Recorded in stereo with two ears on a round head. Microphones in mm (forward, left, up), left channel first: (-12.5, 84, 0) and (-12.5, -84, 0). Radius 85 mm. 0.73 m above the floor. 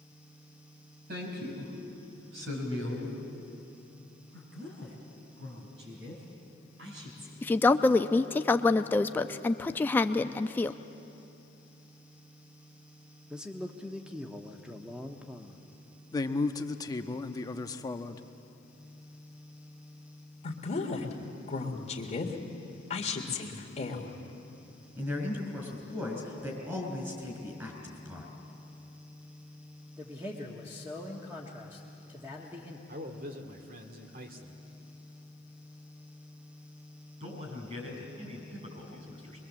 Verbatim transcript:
Thank you, said Amelia. We're good, groaned Judith. I should see. If you don't believe me, take out one of those books and put your hand in and feel. Bessie looked through the keyhole after a long pause. They moved to the table and the others followed. We're good, groaned Judith. I should say ale. In their intercourse with boys, they always take the active part. Their behavior was so in contrast to that of the infant. I will visit my friends in Iceland. Don't let him get into any difficulties, Mister Smith.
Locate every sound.
1.1 s a woman speaking: 60° right (ahead or behind), 5.5 m; by 3.2 s 80° right, 4.5 m
4.3 s a woman speaking: 75° right (ahead or behind), 5 m
7.4 s a woman speaking: 10° left (ahead or behind), 0.5 m
13.3 s a man speaking: 5° right (ahead or behind), 1.1 m
16.1 s a man speaking: 20° left (ahead or behind), 0.9 m
20.4 s a woman speaking: 35° left (ahead or behind), 1.9 m
25.0 s a man speaking: 15° right (ahead or behind), 4 m
30.0 s a man speaking: 10° right (ahead or behind), 1.5 m
32.9 s a man speaking: 50° right (ahead or behind), 1.9 m
37.2 s a man speaking: 40° right (ahead or behind), 7 m